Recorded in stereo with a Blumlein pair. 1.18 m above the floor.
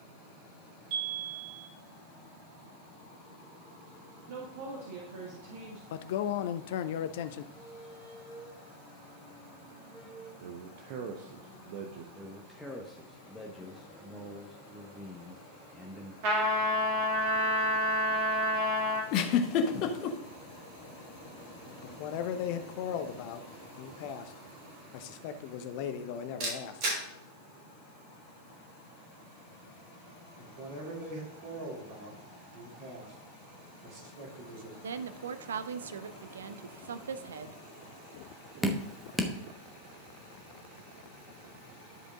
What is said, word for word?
No quality occurs attained. But go on and turn your attention. There were terraces, ledges, there were terraces, ledges, knolls, ravines, and in whatever they had quarreled about in the past. I suspect it was a lady, though I never asked. Whatever they had quarreled about in the past, I suspect it was a... Then the poor traveling servant began to thump his head.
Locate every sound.
0.9 s a chime: 50° right, 5 m
4.3 s a woman speaking: 50° right, 1.4 m
5.9 s a man speaking: 55° left, 0.5 m
7.5 s a squeak: 15° right, 3 m
10.4 s a man speaking: 50° right, 0.7 m
12.2 s a man speaking: straight ahead, 1.0 m
16.2 s a trumpet: 45° right, 2.5 m
19.1 s a giggle: 40° left, 0.9 m
21.8 s a man speaking: 45° left, 0.9 m
26.4 s a camera shutter: 45° right, 5 m
30.4 s a man speaking: 45° right, 3 m
34.8 s a woman speaking: 65° right, 0.5 m
38.6 s dripping: straight ahead, 1.0 m